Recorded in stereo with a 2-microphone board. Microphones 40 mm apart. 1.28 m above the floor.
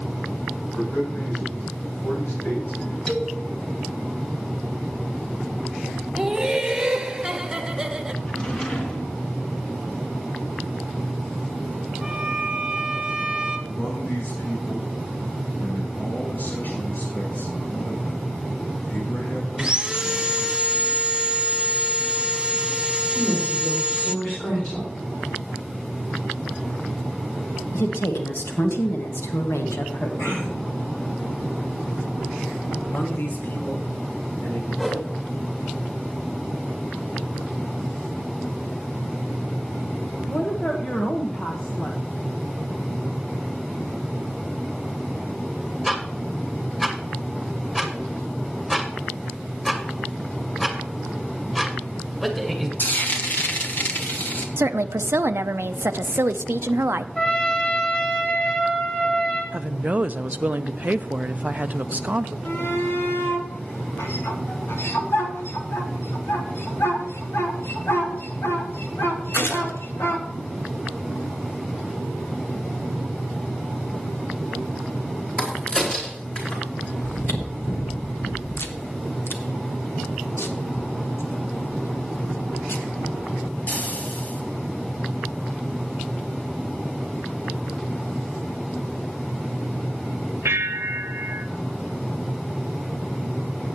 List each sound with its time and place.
0.8 s a man speaking: 55° left (ahead or behind), 7.5 m
3.1 s a man speaking: 20° left (ahead or behind), 3 m
6.2 s laughter: 15° right (ahead or behind), 1.6 m
8.2 s a drawer: 30° left (ahead or behind), 3.5 m
12.0 s a violin: 20° right (ahead or behind), 1.5 m
13.7 s a man speaking: 45° left (ahead or behind), 6.5 m
19.6 s sawing: 25° right (ahead or behind), 0.7 m
23.1 s a woman speaking: 45° left (ahead or behind), 5 m
27.7 s a woman speaking: 80° left, 1.7 m
30.2 s throat clearing: 70° left (ahead or behind), 7.5 m
32.9 s a man speaking: 55° left (ahead or behind), 2 m
34.8 s a whoosh: 15° left (ahead or behind), 3.5 m
40.3 s a woman speaking: 40° left (ahead or behind), 1.3 m
45.9 s ticking: centre (ahead or behind), 2 m
52.8 s frying: 50° left (ahead or behind), 1.3 m
54.6 s a woman speaking: 70° right (ahead or behind), 0.5 m
57.1 s a trumpet: 40° left (ahead or behind), 5 m
59.5 s a woman speaking: 40° right (ahead or behind), 0.6 m
62.5 s a shout: 80° left, 3 m
69.3 s a gunshot: 70° left (ahead or behind), 1.0 m
75.4 s a crack: 30° left (ahead or behind), 3.5 m
77.0 s chewing: 70° left (ahead or behind), 1.2 m
83.7 s frying: 40° left (ahead or behind), 1.9 m
90.5 s a bell: 75° right (ahead or behind), 1.0 m